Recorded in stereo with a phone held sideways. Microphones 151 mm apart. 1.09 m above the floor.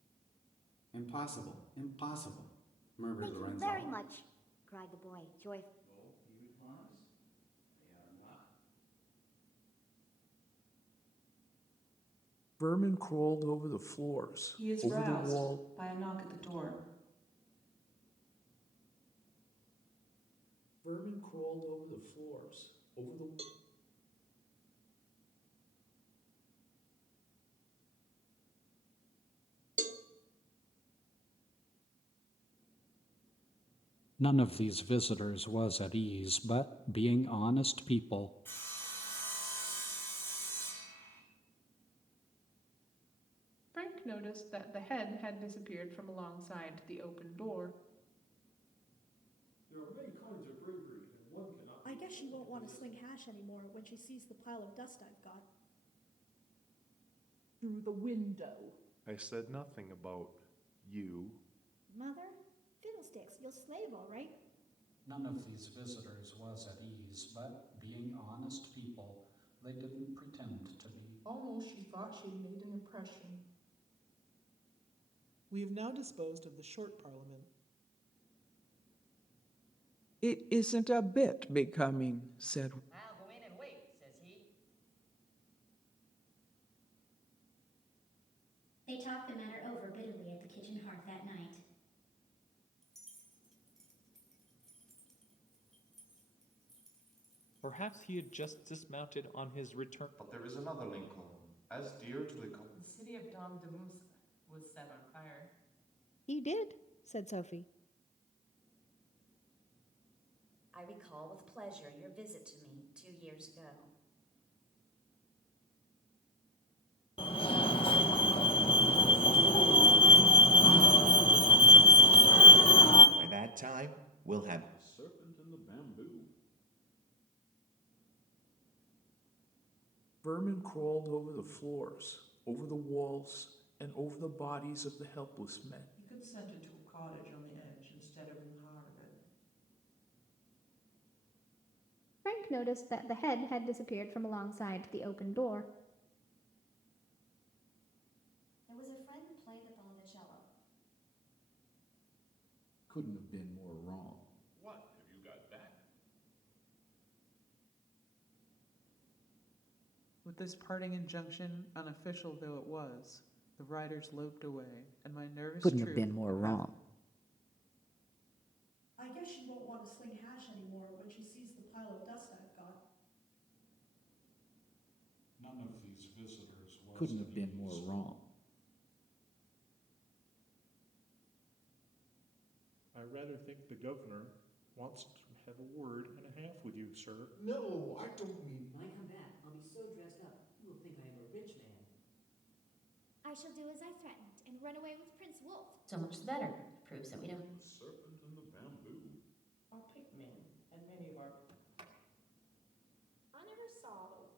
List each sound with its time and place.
0.9 s a man speaking: 40° left (ahead or behind), 2.5 m
3.2 s a woman speaking: 15° left (ahead or behind), 1.5 m
5.8 s a man speaking: 65° left (ahead or behind), 9.5 m
12.6 s a woman speaking: 20° left (ahead or behind), 0.8 m
14.6 s a woman speaking: 5° left (ahead or behind), 7.5 m
20.8 s a woman speaking: 65° left (ahead or behind), 2.5 m
23.4 s a cowbell: 40° right (ahead or behind), 0.8 m
29.8 s a cowbell: 60° right (ahead or behind), 1.0 m
34.2 s a man speaking: 40° left (ahead or behind), 0.5 m
38.5 s sawing: 15° left (ahead or behind), 6.5 m
43.7 s a woman speaking: 5° left (ahead or behind), 2 m
49.7 s a man speaking: 80° left, 7.5 m
51.9 s a woman speaking: 60° left (ahead or behind), 1.6 m
57.6 s a woman speaking: 55° right (ahead or behind), 0.9 m
59.1 s a man speaking: 10° right (ahead or behind), 0.9 m
61.9 s a woman speaking: 50° right (ahead or behind), 1.8 m
65.0 s a man speaking: 25° right (ahead or behind), 5 m
71.2 s a woman speaking: 30° right (ahead or behind), 4.5 m
75.5 s a woman speaking: 45° right (ahead or behind), 1.1 m
80.2 s a woman speaking: 5° left (ahead or behind), 0.6 m
82.9 s a man speaking: centre (ahead or behind), 6 m
88.9 s a woman speaking: 60° left (ahead or behind), 9 m
92.8 s keys jangling: centre (ahead or behind), 4.5 m
97.6 s a man speaking: 55° left (ahead or behind), 0.9 m
100.2 s a man speaking: 5° left (ahead or behind), 7.5 m
102.7 s a woman speaking: 10° left (ahead or behind), 6 m
106.3 s a woman speaking: 50° left (ahead or behind), 0.5 m
110.7 s a woman speaking: 5° right (ahead or behind), 4.5 m
117.2 s a fire alarm: 35° left (ahead or behind), 1.7 m
123.2 s a man speaking: 65° right (ahead or behind), 1.5 m
124.7 s a man speaking: 30° left (ahead or behind), 1.7 m
130.2 s a woman speaking: 15° left (ahead or behind), 1.5 m
136.0 s a woman speaking: 55° left (ahead or behind), 7 m
142.2 s a woman speaking: 20° left (ahead or behind), 0.8 m
148.7 s a woman speaking: 35° left (ahead or behind), 8 m
152.9 s a man speaking: 35° left (ahead or behind), 1.9 m
154.6 s a man speaking: 5° right (ahead or behind), 6 m
160.2 s a woman speaking: 20° left (ahead or behind), 1.1 m
165.6 s a man speaking: 15° left (ahead or behind), 0.7 m
169.0 s a woman speaking: 70° left (ahead or behind), 7.5 m
175.4 s a man speaking: 50° left (ahead or behind), 6.5 m
176.9 s a man speaking: 50° left (ahead or behind), 1.2 m
182.9 s a man speaking: 45° right (ahead or behind), 1.7 m
187.4 s a man speaking: 45° left (ahead or behind), 4.5 m
188.7 s a man speaking: 65° left (ahead or behind), 4 m
193.2 s a woman speaking: 60° right (ahead or behind), 2.5 m
195.9 s a woman speaking: 5° left (ahead or behind), 5 m
197.5 s a man speaking: 20° left (ahead or behind), 5 m
199.7 s a woman speaking: 50° left (ahead or behind), 7 m
201.5 s a sliding door: 40° right (ahead or behind), 2.5 m
203.3 s a woman speaking: 40° right (ahead or behind), 4.5 m